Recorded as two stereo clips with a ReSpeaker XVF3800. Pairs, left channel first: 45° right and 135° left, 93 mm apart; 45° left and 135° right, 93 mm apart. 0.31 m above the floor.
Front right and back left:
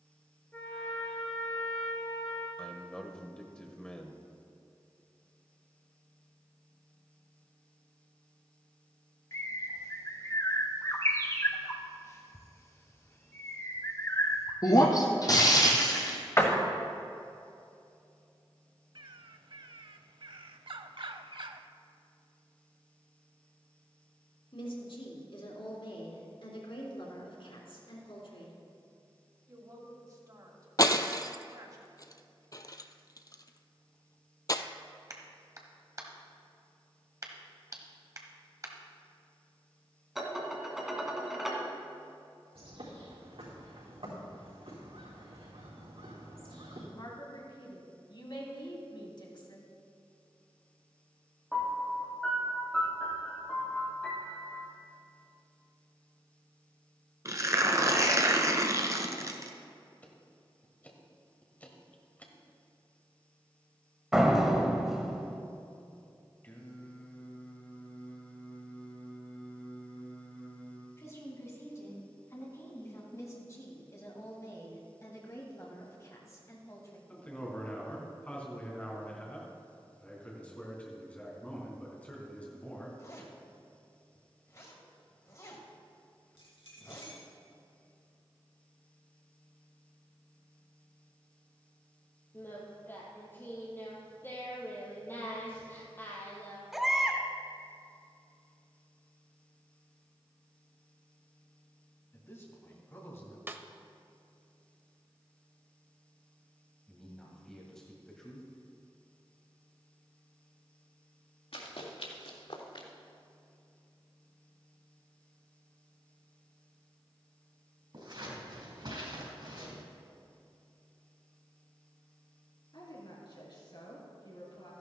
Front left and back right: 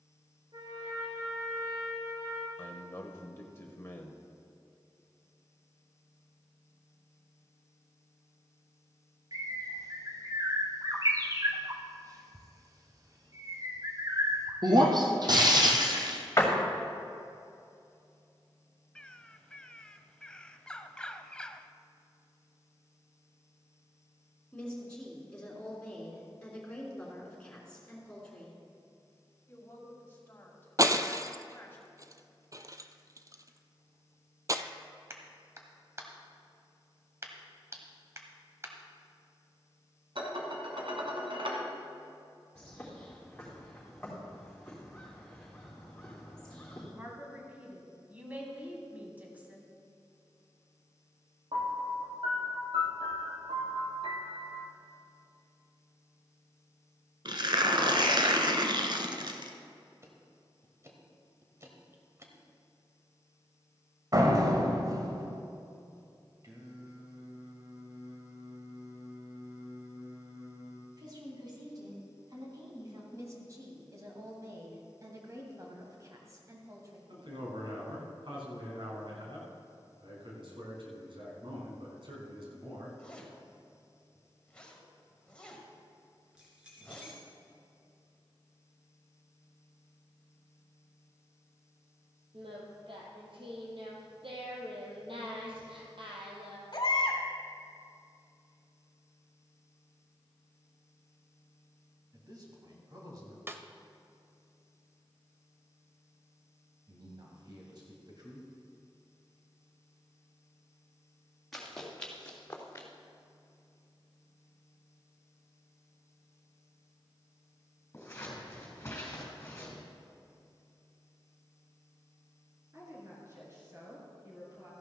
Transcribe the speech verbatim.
I am not a vindictive man. Whoops. Miss G is an old maid and a great lover of cats and poultry. He awoke with a start and scratched at me. Margaret repeated, "You may leave me, Dixon." Tristram proceeded, and the pain he felt. Miss G is an old maid and a great lover of cats and poultry. Something over an hour, possibly an hour and a half. I couldn't swear to the exact moment, but it certainly isn't more. Mocha Frappuccino, they're really nice. I love... At this point, Bubbles knew. You need not fear to speak the truth. I did not judge so, he replied.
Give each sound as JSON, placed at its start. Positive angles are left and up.
{"t": 0.5, "sound": "a trumpet", "azimuth_deg": -115, "distance_m": 3.0}
{"t": 2.6, "sound": "a man speaking", "azimuth_deg": 20, "distance_m": 0.9}
{"t": 9.3, "sound": "a bird", "azimuth_deg": -95, "distance_m": 1.0}
{"t": 14.6, "sound": "breaking glass", "azimuth_deg": -95, "distance_m": 1.7}
{"t": 16.4, "sound": "a door slam", "azimuth_deg": 0, "distance_m": 1.4}
{"t": 18.9, "sound": "a bird", "azimuth_deg": 125, "distance_m": 0.6}
{"t": 24.5, "sound": "a woman speaking", "azimuth_deg": -35, "distance_m": 3.0}
{"t": 29.5, "sound": "a woman speaking", "azimuth_deg": 105, "distance_m": 2.0}
{"t": 30.8, "sound": "breaking glass", "azimuth_deg": -90, "distance_m": 0.5}
{"t": 35.1, "sound": "a clap", "azimuth_deg": 175, "distance_m": 1.3}
{"t": 40.1, "sound": "dishes clattering", "azimuth_deg": -140, "distance_m": 1.9}
{"t": 42.5, "sound": "a bird", "azimuth_deg": 125, "distance_m": 4.0}
{"t": 47.0, "sound": "a woman speaking", "azimuth_deg": -65, "distance_m": 2.0}
{"t": 51.5, "sound": "a piano", "azimuth_deg": -125, "distance_m": 2.5}
{"t": 57.2, "sound": "tearing paper", "azimuth_deg": -170, "distance_m": 1.0}
{"t": 60.0, "sound": "ticking", "azimuth_deg": -105, "distance_m": 1.3}
{"t": 64.1, "sound": "a door slam", "azimuth_deg": -145, "distance_m": 1.0}
{"t": 66.4, "sound": "singing", "azimuth_deg": -110, "distance_m": 1.5}
{"t": 71.0, "sound": "a woman speaking", "azimuth_deg": -100, "distance_m": 3.0}
{"t": 73.1, "sound": "a woman speaking", "azimuth_deg": -90, "distance_m": 1.6}
{"t": 77.1, "sound": "a man speaking", "azimuth_deg": -120, "distance_m": 3.0}
{"t": 83.0, "sound": "a zipper", "azimuth_deg": -25, "distance_m": 1.8}
{"t": 86.4, "sound": "keys jangling", "azimuth_deg": -60, "distance_m": 3.5}
{"t": 92.3, "sound": "singing", "azimuth_deg": -115, "distance_m": 2.5}
{"t": 96.7, "sound": "a baby crying", "azimuth_deg": 50, "distance_m": 1.4}
{"t": 102.1, "sound": "a man speaking", "azimuth_deg": -100, "distance_m": 2.0}
{"t": 103.5, "sound": "a snare drum", "azimuth_deg": -175, "distance_m": 0.6}
{"t": 106.9, "sound": "a man speaking", "azimuth_deg": -125, "distance_m": 2.0}
{"t": 111.5, "sound": "running footsteps", "azimuth_deg": -40, "distance_m": 3.0}
{"t": 117.9, "sound": "scissors", "azimuth_deg": 110, "distance_m": 3.0}
{"t": 122.7, "sound": "a woman speaking", "azimuth_deg": -75, "distance_m": 4.5}